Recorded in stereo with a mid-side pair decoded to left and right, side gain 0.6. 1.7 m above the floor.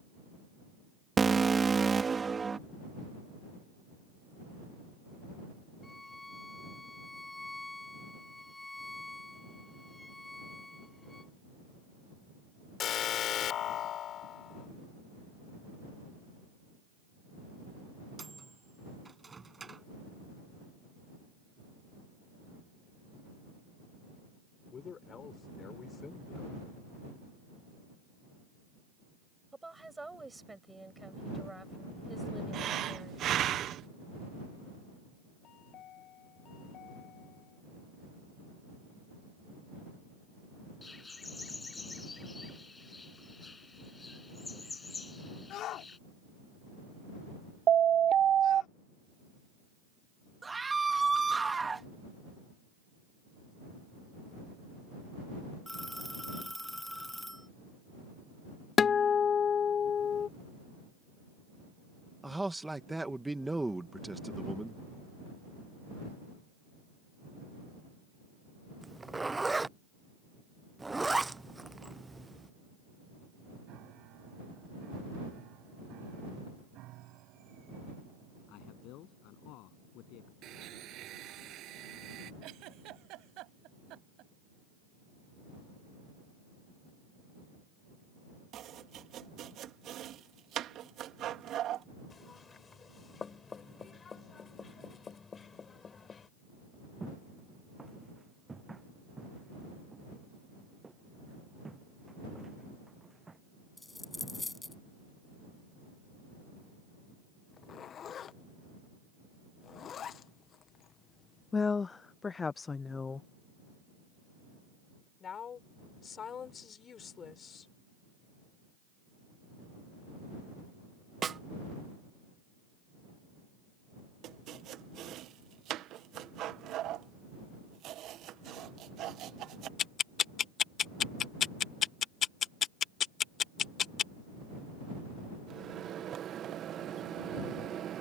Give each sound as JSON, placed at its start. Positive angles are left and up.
{"t": 1.2, "sound": "an alarm", "azimuth_deg": -25}
{"t": 5.8, "sound": "a violin", "azimuth_deg": 10}
{"t": 12.8, "sound": "an alarm", "azimuth_deg": 50}
{"t": 18.2, "sound": "a microwave", "azimuth_deg": -20}
{"t": 24.7, "sound": "a man speaking", "azimuth_deg": 35}
{"t": 29.5, "sound": "a woman speaking", "azimuth_deg": -10}
{"t": 32.5, "sound": "breathing", "azimuth_deg": -55}
{"t": 35.4, "sound": "a chime", "azimuth_deg": 55}
{"t": 40.8, "sound": "a bird", "azimuth_deg": 20}
{"t": 45.5, "sound": "a shout", "azimuth_deg": 60}
{"t": 47.7, "sound": "a siren", "azimuth_deg": -45}
{"t": 50.4, "sound": "a scream", "azimuth_deg": -20}
{"t": 55.7, "sound": "a phone ringing", "azimuth_deg": 0}
{"t": 58.8, "sound": "a guitar", "azimuth_deg": 35}
{"t": 62.2, "sound": "a man speaking", "azimuth_deg": -10}
{"t": 68.8, "sound": "a zipper", "azimuth_deg": -15}
{"t": 73.7, "sound": "a piano", "azimuth_deg": -65}
{"t": 78.5, "sound": "a man speaking", "azimuth_deg": 70}
{"t": 80.4, "sound": "a blender", "azimuth_deg": -60}
{"t": 82.4, "sound": "a giggle", "azimuth_deg": -70}
{"t": 88.5, "sound": "chopping", "azimuth_deg": -55}
{"t": 92.1, "sound": "knocking", "azimuth_deg": 30}
{"t": 97.0, "sound": "footsteps", "azimuth_deg": -20}
{"t": 103.8, "sound": "a dropped coin", "azimuth_deg": 15}
{"t": 107.5, "sound": "a zipper", "azimuth_deg": 45}
{"t": 111.5, "sound": "a woman speaking", "azimuth_deg": 25}
{"t": 115.2, "sound": "a woman speaking", "azimuth_deg": 40}
{"t": 121.2, "sound": "a snare drum", "azimuth_deg": -35}
{"t": 124.2, "sound": "chopping", "azimuth_deg": -60}
{"t": 129.8, "sound": "ticking", "azimuth_deg": 45}
{"t": 135.5, "sound": "a microwave", "azimuth_deg": -50}